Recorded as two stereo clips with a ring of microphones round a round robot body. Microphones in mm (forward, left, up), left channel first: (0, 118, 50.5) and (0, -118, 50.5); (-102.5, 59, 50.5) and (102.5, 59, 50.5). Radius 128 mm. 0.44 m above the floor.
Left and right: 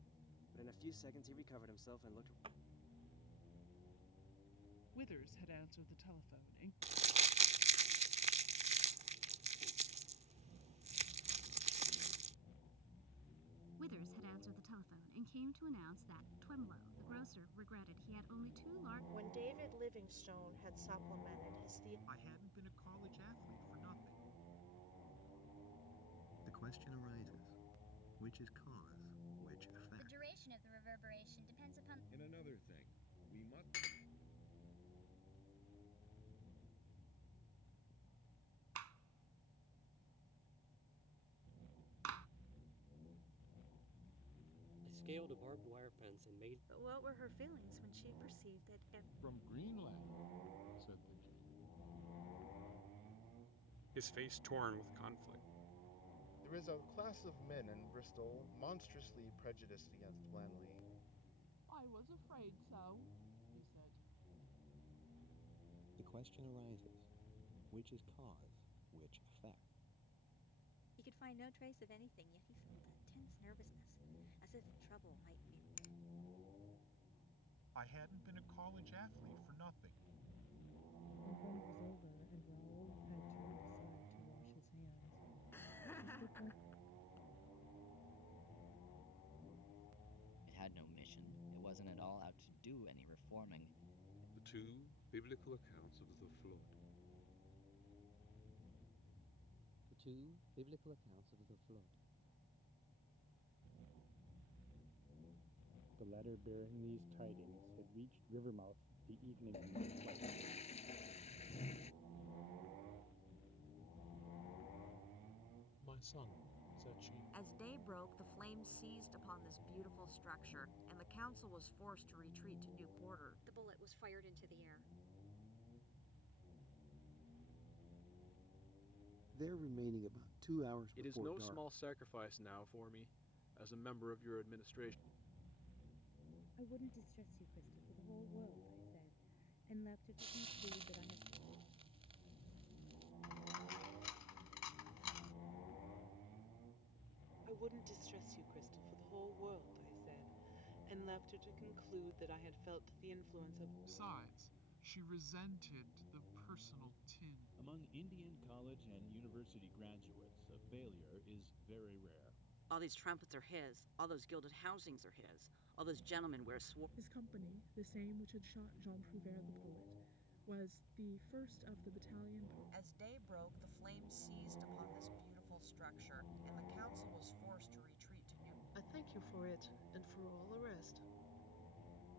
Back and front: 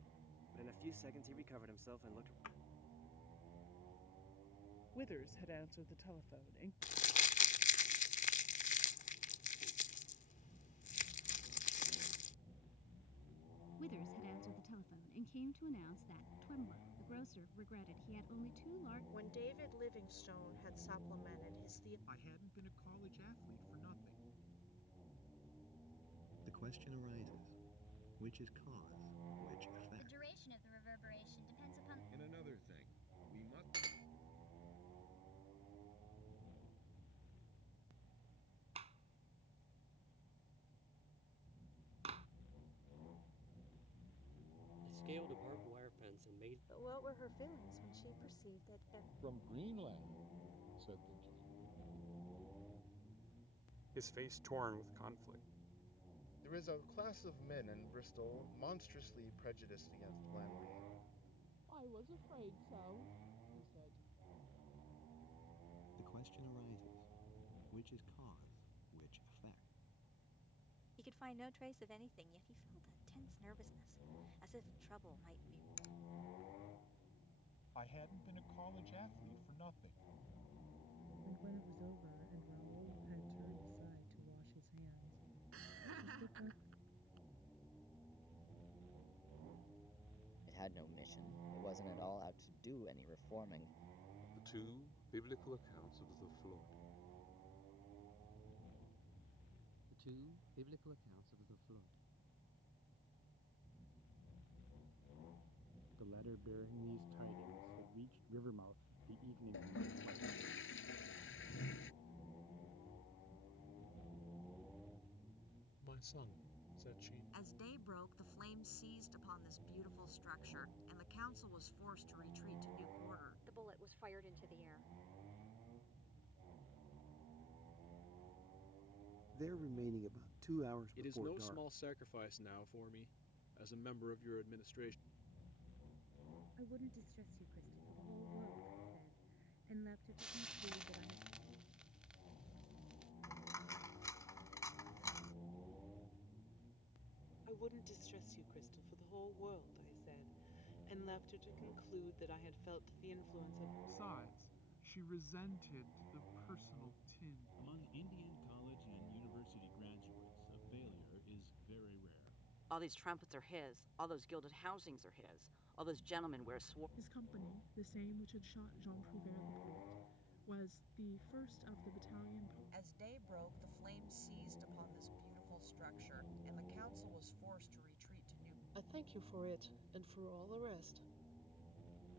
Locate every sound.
0.5 s a man speaking: 55° left
2.4 s a drawer: 160° right
5.0 s a woman speaking: 100° left
6.8 s crumpling: 145° right
13.8 s a woman speaking: 120° right
19.1 s a woman speaking: 145° right
22.1 s a man speaking: 130° right
26.4 s a man speaking: 55° left
30.0 s a woman speaking: 140° right
32.1 s a man speaking: 35° left
33.7 s a clink: 65° left
38.8 s a clap: 65° right
44.9 s a man speaking: 40° right
46.7 s a woman speaking: 110° right
49.2 s a man speaking: 60° left
54.0 s a man speaking: 75° right
56.4 s a man speaking: 140° left
61.7 s a woman speaking: 70° right
66.0 s a man speaking: 160° right
71.0 s a woman speaking: 85° left
75.8 s a finger snap: 145° left
77.8 s a man speaking: 115° right
81.2 s a woman speaking: 30° left
85.5 s laughter: 10° left
90.5 s a man speaking: 105° left
94.3 s a man speaking: 115° left
99.9 s a man speaking: 25° right
106.0 s a man speaking: 30° right
109.5 s a toilet flushing: 155° left
115.8 s a man speaking: 150° left
117.3 s a woman speaking: 175° left
123.5 s a woman speaking: 80° right
129.3 s a man speaking: 50° right
131.0 s a man speaking: 170° left
136.6 s a woman speaking: 30° left
140.2 s frying: 80° right
143.2 s a dropped coin: 105° left
147.5 s a woman speaking: 135° right
153.8 s a woman speaking: 100° right
157.6 s a man speaking: 175° right
162.7 s a woman speaking: 85° right
167.0 s a woman speaking: 140° right
172.7 s a woman speaking: 50° right
178.8 s a woman speaking: 60° left